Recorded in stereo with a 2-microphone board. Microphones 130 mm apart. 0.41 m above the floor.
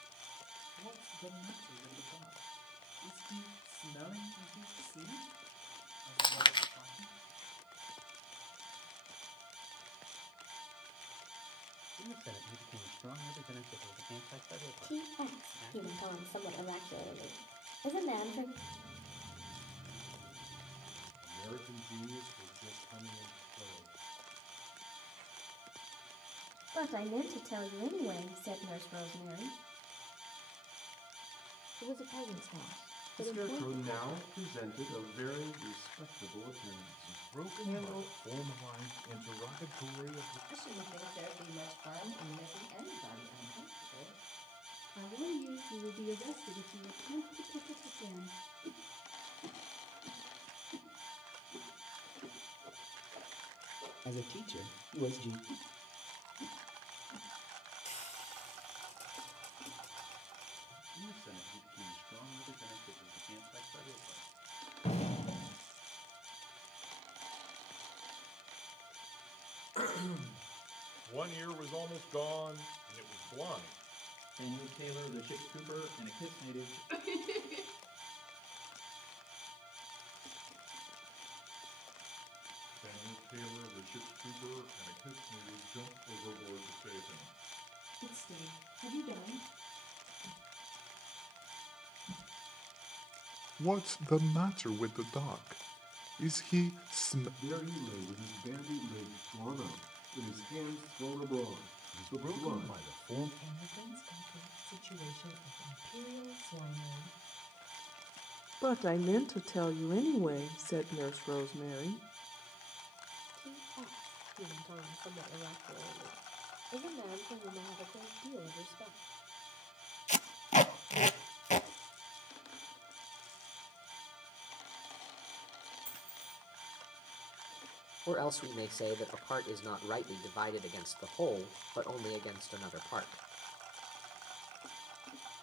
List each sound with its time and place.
0.8 s a man speaking: 20° left (ahead or behind), 6 m
6.2 s chewing: 35° left (ahead or behind), 0.7 m
12.0 s a man speaking: 10° right (ahead or behind), 1.4 m
14.8 s a woman speaking: 65° left (ahead or behind), 2 m
18.6 s footsteps: 60° right (ahead or behind), 1.7 m; by 21.1 s 65° right (ahead or behind), 3 m
21.2 s a man speaking: 20° right (ahead or behind), 7.5 m
26.7 s a woman speaking: 25° right (ahead or behind), 3 m
31.8 s a woman speaking: 30° left (ahead or behind), 1.1 m
33.2 s a man speaking: 10° left (ahead or behind), 4 m
37.0 s a man speaking: 15° left (ahead or behind), 1.9 m
40.5 s a woman speaking: 5° left (ahead or behind), 9 m
45.0 s a woman speaking: 20° left (ahead or behind), 5 m
48.6 s a whoosh: 55° right (ahead or behind), 5 m
54.0 s a man speaking: 55° left (ahead or behind), 1.6 m
55.5 s a whoosh: 55° left (ahead or behind), 3 m
57.9 s frying: 60° left (ahead or behind), 6.5 m
61.0 s a man speaking: 10° left (ahead or behind), 4.5 m
64.8 s an explosion: 55° left (ahead or behind), 0.8 m
69.8 s throat clearing: 50° left (ahead or behind), 3.5 m
71.1 s a man speaking: 10° left (ahead or behind), 1.9 m
74.4 s a man speaking: 35° left (ahead or behind), 5 m
76.9 s laughter: centre (ahead or behind), 8 m
82.8 s a man speaking: centre (ahead or behind), 7 m
88.0 s a woman speaking: 65° left (ahead or behind), 9 m
90.2 s a whoosh: 5° right (ahead or behind), 6 m
93.6 s a man speaking: 5° left (ahead or behind), 0.7 m
97.4 s a man speaking: 10° right (ahead or behind), 4 m
101.9 s a man speaking: 35° right (ahead or behind), 1.9 m
103.4 s a woman speaking: 65° left (ahead or behind), 2.5 m
108.6 s a woman speaking: 25° left (ahead or behind), 1.0 m
113.4 s a woman speaking: 40° right (ahead or behind), 1.7 m
120.1 s tape being pulled: 65° left (ahead or behind), 0.7 m
125.8 s a dropped coin: 10° left (ahead or behind), 7 m
128.1 s a man speaking: 30° left (ahead or behind), 1.1 m